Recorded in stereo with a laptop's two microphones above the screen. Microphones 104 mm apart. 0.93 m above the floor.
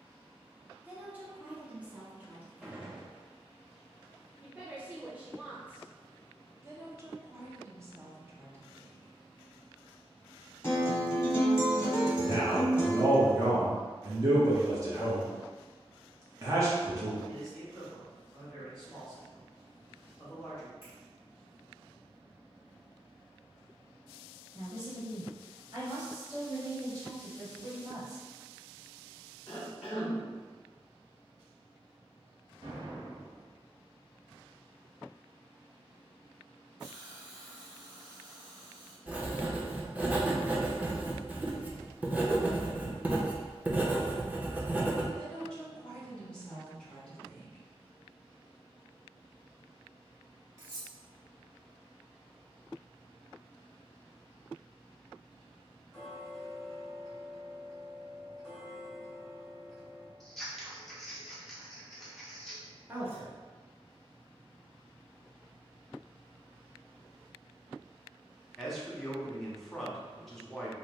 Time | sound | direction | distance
0.8 | a woman speaking | 15° right (ahead or behind) | 0.7 m
2.6 | a gunshot | 10° right (ahead or behind) | 1.2 m
4.4 | a woman speaking | 15° right (ahead or behind) | 0.8 m
6.6 | a woman speaking | 25° right (ahead or behind) | 0.8 m
10.6 | a guitar | 25° left (ahead or behind) | 0.8 m
12.2 | a man speaking | 30° right (ahead or behind) | 0.9 m
17.3 | a man speaking | 5° left (ahead or behind) | 1.8 m
20.8 | a finger snap | 20° right (ahead or behind) | 1.6 m
24.5 | a woman speaking | 30° right (ahead or behind) | 1.6 m
29.5 | a cough | 15° right (ahead or behind) | 1.9 m
32.6 | an explosion | 45° right (ahead or behind) | 1.0 m
36.8 | a hiss | 10° right (ahead or behind) | 2.0 m
39.1 | writing | 15° right (ahead or behind) | 0.9 m
45.1 | a woman speaking | 10° left (ahead or behind) | 1.1 m
50.6 | cutlery clinking | 35° right (ahead or behind) | 1.0 m
55.9 | ticking | 5° left (ahead or behind) | 1.9 m
60.2 | scissors | centre (ahead or behind) | 0.7 m
62.9 | a man speaking | 20° right (ahead or behind) | 0.7 m
68.6 | a man speaking | centre (ahead or behind) | 1.3 m